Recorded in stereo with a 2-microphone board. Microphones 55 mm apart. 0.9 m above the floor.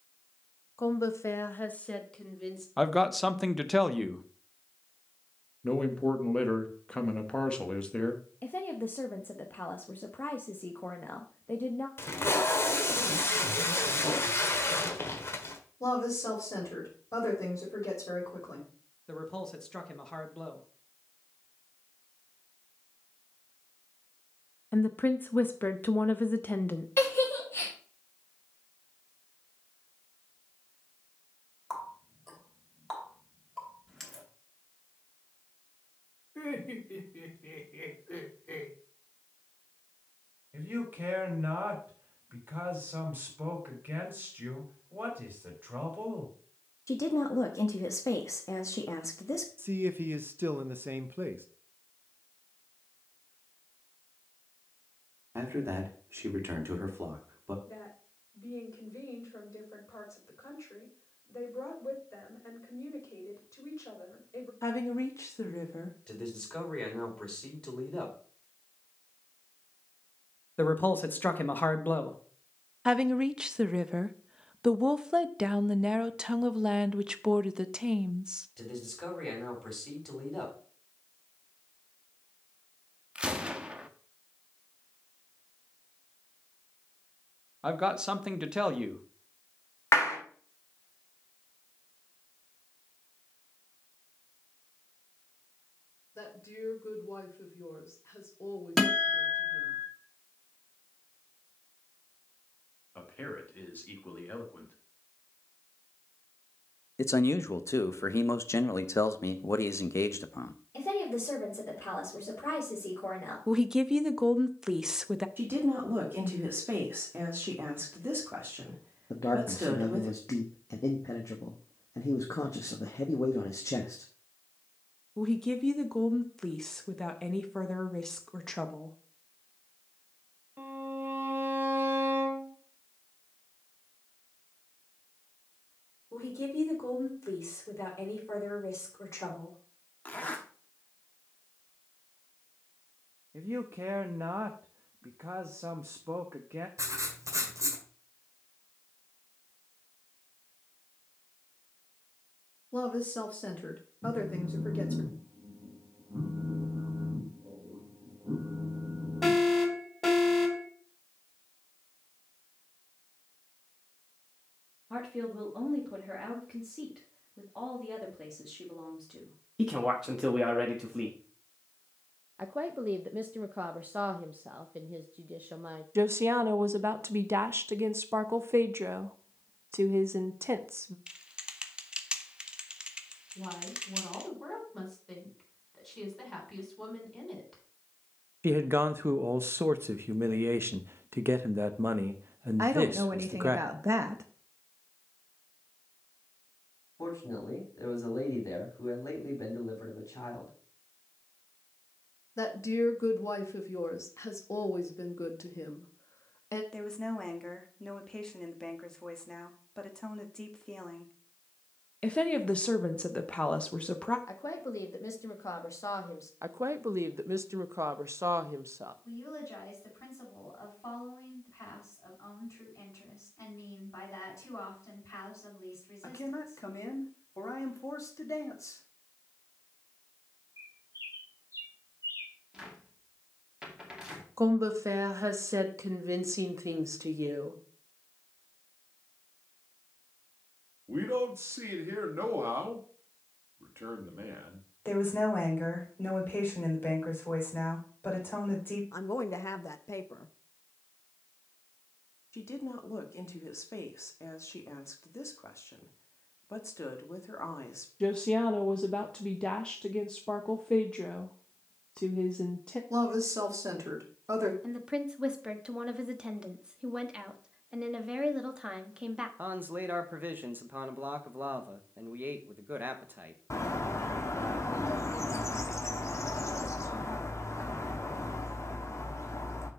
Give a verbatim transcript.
Combeferre has said convinced. I've got something to tell you. No important letter come in a parcel, is there? If any of the servants at the palace were surprised to see Coronel, they did not. Love is self-centered. Other things it forgets very quickly. The repulse had struck him a hard blow. And the prince whispered to one of his attendants. If you care not, because some spoke against you, what is the trouble? She did not look into his face as she asked this. See if he is still in the same place. After that, she returned to her flock, but that, being convened from different parts of the country, they brought with them and communicated to each other. A Having reached the river, to this discovery I now proceed to lead up. The repulse had struck him a hard blow. Having reached the river, the wolf led down the narrow tongue of land which bordered the Thames. To this discovery I now proceed to lead up. I've got something to tell you. That dear good wife of yours has always been good to him. A parrot is equally eloquent. It's unusual, too, for he most generally tells me what he is engaged upon. If any of the servants at the palace were surprised to see Coronel, will he give you the golden fleece with that? She did not look into his face as she asked this question. The darkness around him was deep and impenetrable, and he was conscious of the heavy weight on his chest. Will he give you the golden fleece without any further risk or trouble? Will he give you the golden fleece without any further risk or trouble? If you care not, because some spoke against. Love is self-centered. Other things it forgets. Hartfield will only put her out of conceit with all the other places she belongs to. He can watch until we are ready to flee. I quite believe that Mister Micawber saw himself in his judicial mind. Josiana was about to be dashed against Barkilphedro, to his intense. Why, what all the world must think, that she is the happiest woman in it. She had gone through all sorts of humiliation to get him that money, and I don't know anything about that. Fortunately, there was a lady there who had lately been delivered of a child. That dear good wife of yours has always been good to him. And there was no anger, no impatience in the banker's voice now, but a tone of deep feeling. If any of the servants at the palace were surprised, I quite believe that Mister Micawber saw him. I quite believe that Mister Micawber saw himself. We eulogize the principle of following the paths of own true interest, and mean by that too often paths of least resistance. I cannot come in, for I am forced to dance. Combeferre has said convincing things to you. We don't see it here nohow, returned the man. There was no anger, no impatience in the banker's voice now, but a tone of deep. I'm going to have that paper. She did not look into his face as she asked this question, but stood with her eyes. Josiana was about to be dashed against Barkilphedro, to his intent. Love is self-centered. Other. And the prince whispered to one of his attendants, who went out, and in a very little time came back. Hans laid our provisions upon a block of lava, and we ate with a good appetite.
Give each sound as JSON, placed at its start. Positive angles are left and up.
{"t": 0.8, "sound": "a woman speaking", "side_deg": 60, "distance_m": 0.9}
{"t": 2.8, "sound": "a man speaking", "side_deg": 0, "distance_m": 0.5}
{"t": 5.6, "sound": "a man speaking", "side_deg": 15, "distance_m": 1.1}
{"t": 8.4, "sound": "a woman speaking", "side_deg": 35, "distance_m": 0.7}
{"t": 12.0, "sound": "tape being pulled", "side_deg": 45, "distance_m": 1.3}
{"t": 15.8, "sound": "a woman speaking", "side_deg": 70, "distance_m": 2.5}
{"t": 19.1, "sound": "a man speaking", "side_deg": 15, "distance_m": 1.1}
{"t": 24.7, "sound": "a woman speaking", "side_deg": 35, "distance_m": 0.5}
{"t": 27.0, "sound": "a giggle", "side_deg": 50, "distance_m": 2.0}
{"t": 31.7, "sound": "a running tap", "side_deg": 0, "distance_m": 2.5}
{"t": 36.4, "sound": "laughter", "side_deg": 30, "distance_m": 2.5}
{"t": 40.5, "sound": "a man speaking", "side_deg": -35, "distance_m": 3.0}
{"t": 46.9, "sound": "a woman speaking", "side_deg": 65, "distance_m": 1.1}
{"t": 49.6, "sound": "a man speaking", "side_deg": -40, "distance_m": 0.5}
{"t": 55.4, "sound": "a man speaking", "side_deg": -50, "distance_m": 1.8}
{"t": 57.6, "sound": "a woman speaking", "side_deg": 65, "distance_m": 3.5}
{"t": 64.6, "sound": "a woman speaking", "side_deg": 65, "distance_m": 1.6}
{"t": 66.1, "sound": "a man speaking", "side_deg": 15, "distance_m": 3.5}
{"t": 70.6, "sound": "a man speaking", "side_deg": 35, "distance_m": 1.0}
{"t": 72.8, "sound": "a woman speaking", "side_deg": -15, "distance_m": 0.6}
{"t": 78.6, "sound": "a man speaking", "side_deg": 10, "distance_m": 3.5}
{"t": 83.2, "sound": "a gunshot", "side_deg": -20, "distance_m": 0.8}
{"t": 87.6, "sound": "a man speaking", "side_deg": -15, "distance_m": 0.9}
{"t": 89.9, "sound": "a clap", "side_deg": 60, "distance_m": 3.0}
{"t": 96.2, "sound": "a woman speaking", "side_deg": 55, "distance_m": 2.5}
{"t": 98.8, "sound": "a guitar", "side_deg": 10, "distance_m": 2.5}
{"t": 103.0, "sound": "a man speaking", "side_deg": 35, "distance_m": 2.0}
{"t": 107.0, "sound": "a man speaking", "side_deg": 60, "distance_m": 0.6}
{"t": 110.7, "sound": "a woman speaking", "side_deg": 55, "distance_m": 3.0}
{"t": 113.5, "sound": "a woman speaking", "side_deg": -10, "distance_m": 0.6}
{"t": 115.4, "sound": "a woman speaking", "side_deg": -40, "distance_m": 1.8}
{"t": 119.1, "sound": "a man speaking", "side_deg": 75, "distance_m": 0.9}
{"t": 125.2, "sound": "a woman speaking", "side_deg": 10, "distance_m": 0.8}
{"t": 130.6, "sound": "a violin", "side_deg": -35, "distance_m": 1.1}
{"t": 136.1, "sound": "a woman speaking", "side_deg": 60, "distance_m": 3.5}
{"t": 140.1, "sound": "a zipper", "side_deg": 25, "distance_m": 1.4}
{"t": 143.3, "sound": "a man speaking", "side_deg": -50, "distance_m": 0.8}
{"t": 146.8, "sound": "writing", "side_deg": -70, "distance_m": 1.5}
{"t": 152.7, "sound": "a woman speaking", "side_deg": 25, "distance_m": 1.0}
{"t": 154.0, "sound": "a phone buzzing", "side_deg": -50, "distance_m": 1.5}
{"t": 159.2, "sound": "an alarm", "side_deg": 5, "distance_m": 3.5}
{"t": 164.9, "sound": "a woman speaking", "side_deg": -5, "distance_m": 1.9}
{"t": 169.6, "sound": "a man speaking", "side_deg": -5, "distance_m": 1.0}
{"t": 172.4, "sound": "a woman speaking", "side_deg": -30, "distance_m": 0.5}
{"t": 175.9, "sound": "a woman speaking", "side_deg": -50, "distance_m": 0.7}
{"t": 181.1, "sound": "typing on a keyboard", "side_deg": -15, "distance_m": 0.7}
{"t": 183.3, "sound": "a woman speaking", "side_deg": 5, "distance_m": 3.5}
{"t": 188.4, "sound": "a man speaking", "side_deg": -45, "distance_m": 0.7}
{"t": 192.6, "sound": "a woman speaking", "side_deg": -60, "distance_m": 0.7}
{"t": 197.0, "sound": "a man speaking", "side_deg": 80, "distance_m": 3.0}
{"t": 202.4, "sound": "a woman speaking", "side_deg": 60, "distance_m": 1.4}
{"t": 206.7, "sound": "a woman speaking", "side_deg": 15, "distance_m": 1.4}
{"t": 212.0, "sound": "a woman speaking", "side_deg": 20, "distance_m": 0.6}
{"t": 214.3, "sound": "a woman speaking", "side_deg": 65, "distance_m": 1.2}
{"t": 216.4, "sound": "a woman speaking", "side_deg": -55, "distance_m": 0.6}
{"t": 219.0, "sound": "a woman speaking", "side_deg": 70, "distance_m": 4.0}
{"t": 226.0, "sound": "a man speaking", "side_deg": 65, "distance_m": 1.8}
{"t": 230.6, "sound": "a bird", "side_deg": -60, "distance_m": 3.0}
{"t": 232.5, "sound": "a cupboard door", "side_deg": -15, "distance_m": 2.5}
{"t": 234.4, "sound": "a woman speaking", "side_deg": -65, "distance_m": 1.1}
{"t": 240.9, "sound": "a man speaking", "side_deg": -50, "distance_m": 1.8}
{"t": 244.8, "sound": "a woman speaking", "side_deg": 40, "distance_m": 3.5}
{"t": 248.9, "sound": "a woman speaking", "side_deg": 60, "distance_m": 0.7}
{"t": 252.3, "sound": "a woman speaking", "side_deg": 60, "distance_m": 1.3}
{"t": 258.0, "sound": "a woman speaking", "side_deg": 15, "distance_m": 0.8}
{"t": 262.9, "sound": "a woman speaking", "side_deg": -70, "distance_m": 1.9}
{"t": 264.6, "sound": "a woman speaking", "side_deg": -15, "distance_m": 1.2}
{"t": 269.4, "sound": "a man speaking", "side_deg": -35, "distance_m": 1.0}
{"t": 273.5, "sound": "a bird", "side_deg": 60, "distance_m": 1.3}